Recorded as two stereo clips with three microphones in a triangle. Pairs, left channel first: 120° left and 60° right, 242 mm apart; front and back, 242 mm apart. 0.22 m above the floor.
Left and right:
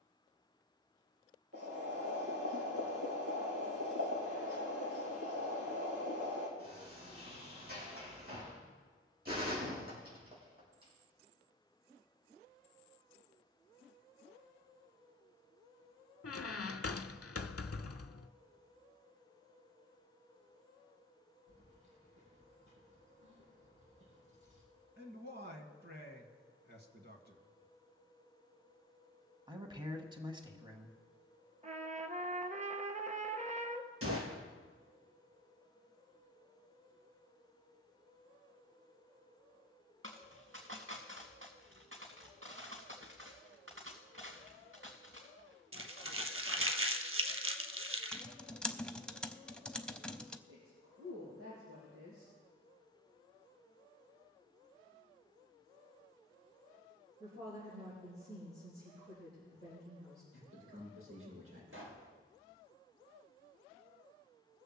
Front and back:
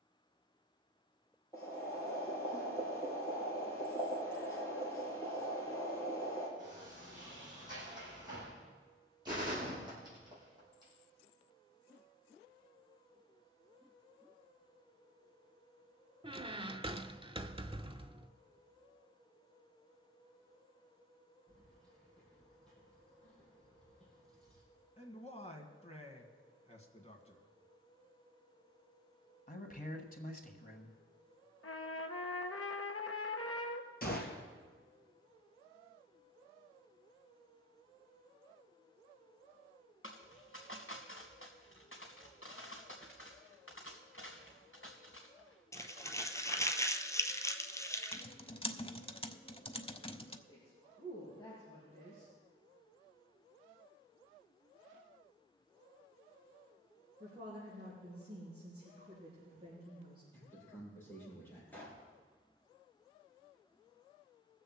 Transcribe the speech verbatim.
Mm-mm. And why, pray? Asked the doctor. I repaired to my stateroom. It's cruel, that's what it is. Your father had not been seen since he quitted the banking house. But the conversation which I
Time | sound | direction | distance
1.5 | boiling | 75° right | 4.5 m
6.6 | a sliding door | 110° right | 6.5 m
9.2 | a gunshot | 110° right | 5 m
16.2 | a squeak | 115° left | 0.5 m
21.5 | keys jangling | 85° right | 5 m
25.0 | a man speaking | 50° right | 1.6 m
29.5 | a man speaking | straight ahead | 1.3 m
31.6 | a trumpet | straight ahead | 0.9 m
34.0 | a gunshot | 50° right | 2 m
40.0 | a dropped coin | 35° right | 2.5 m
45.7 | crumpling | 80° right | 0.9 m
48.1 | typing on a keyboard | 35° left | 0.6 m
50.5 | a woman speaking | 75° right | 4 m
57.2 | a woman speaking | 125° right | 5.5 m
60.3 | a man speaking | 80° right | 6 m
61.7 | a pop | 80° right | 3 m